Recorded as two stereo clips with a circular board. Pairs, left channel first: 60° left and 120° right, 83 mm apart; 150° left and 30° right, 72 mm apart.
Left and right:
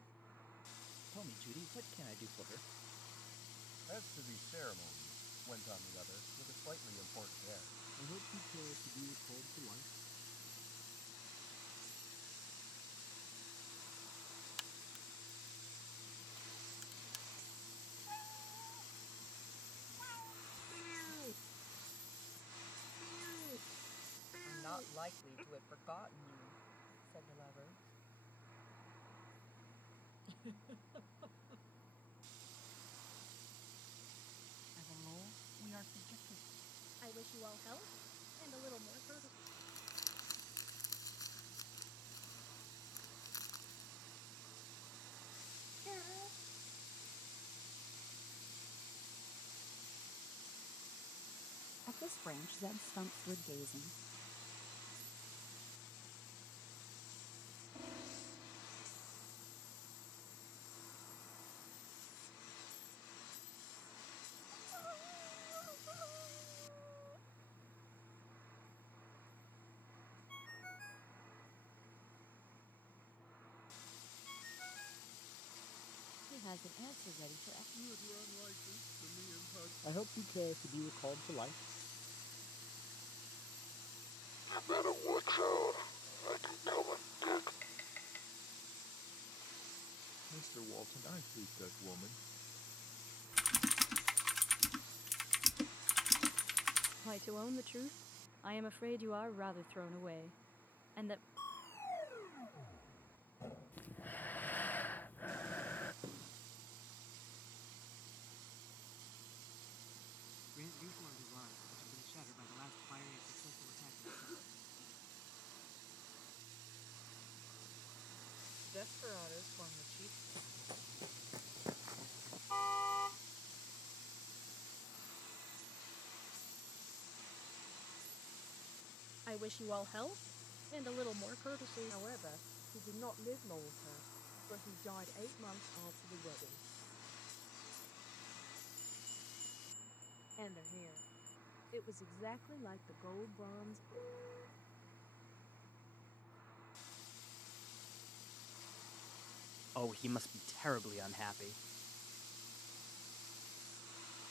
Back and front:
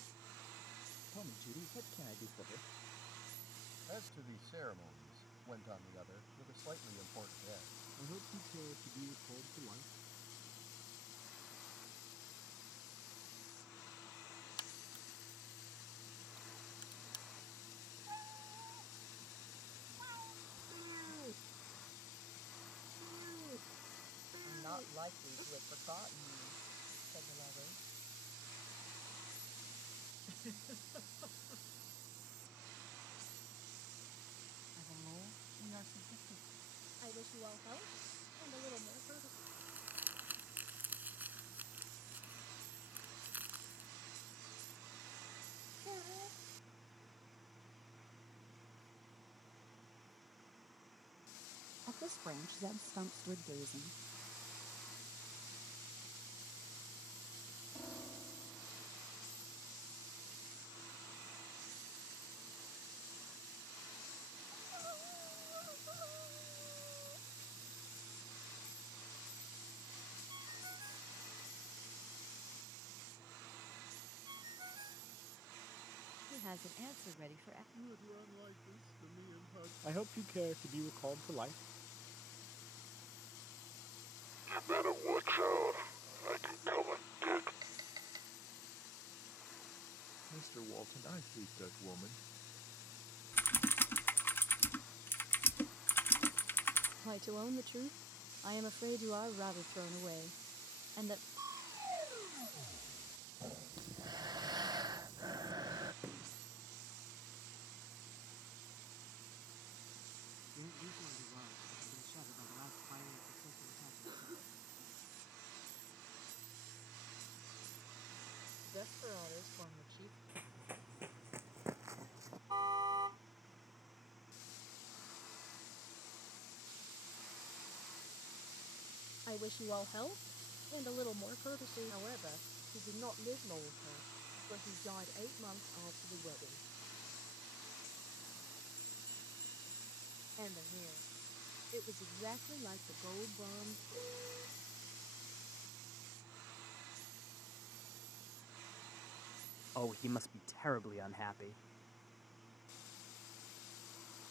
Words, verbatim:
Tell me, Judy, what can I do for her? As to these ceremonies, went on the other, with a slightly important air, I hope you care to be recalled to life. I'm not likely to have forgotten you, said the lover. Hello, we are so different. I wish you all health and a little more courtesy. At this branch, Zeb Stump stood gazing. Has an answer ready for F. You would be unlicensed for me and Hush. I hope you care to be recalled to life. No matter what's out, I can come and get. Mister Walton, I hate that woman. Why, to own the truth, I am afraid you are rather thrown away, and that... Desperados form the chief. I wish you all health and a little more courtesy. However, he did not live long with her, for he died eight months after the wedding. And the hair. It was exactly like the gold bronze. Oh, he must be terribly unhappy.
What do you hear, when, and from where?
1.1 s a man speaking: 135° left
3.9 s a man speaking: 5° right
8.0 s a man speaking: 5° left
14.6 s a crack: 150° left
18.1 s a cat meowing: straight ahead
20.6 s a cat meowing: 20° right
24.4 s a woman speaking: 20° right
30.2 s a giggle: 115° right
34.8 s a woman speaking: 45° right
37.0 s a woman speaking: 45° right
39.5 s crumpling: 30° left
45.9 s a child speaking: 25° right
51.9 s a woman speaking: straight ahead
57.8 s a piano: 120° right
64.5 s crying: 40° right
70.3 s a ringtone: 20° right
76.3 s a woman speaking: 30° left
77.7 s a man speaking: 15° right
79.8 s a man speaking: 35° left
84.5 s laughter: 25° left
87.6 s tapping: 5° right
90.3 s a man speaking: 105° left
93.3 s typing on a keyboard: 145° left
97.0 s a woman speaking: 50° right
101.4 s crushing: 5° left
103.7 s breathing: 10° right
106.0 s a thud: 95° right
110.5 s a man speaking: 30° right
114.0 s a cough: 15° right
118.7 s a woman speaking: 35° right
120.3 s running footsteps: 95° right; by 122.4 s 65° right
122.5 s a car horn: 10° right
129.3 s a woman speaking: 155° left
131.9 s a man speaking: 5° left
138.8 s a bell: 20° right
140.4 s a woman speaking: 10° left
143.9 s a piano: 15° left
149.8 s a man speaking: 150° left